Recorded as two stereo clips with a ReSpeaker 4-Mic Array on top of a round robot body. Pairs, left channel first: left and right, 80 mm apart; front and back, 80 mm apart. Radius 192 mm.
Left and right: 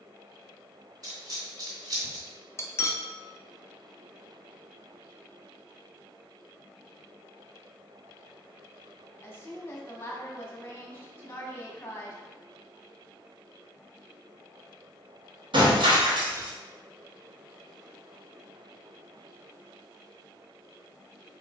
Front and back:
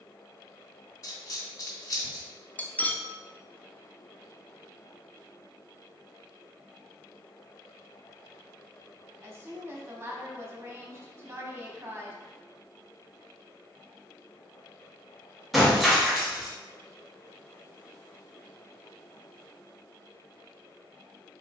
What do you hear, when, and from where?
1.0 s a dropped coin: 50° right, 1.7 m
2.6 s cutlery clinking: 60° left, 0.7 m
9.2 s a woman speaking: 140° left, 1.4 m
15.5 s breaking glass: 90° right, 1.3 m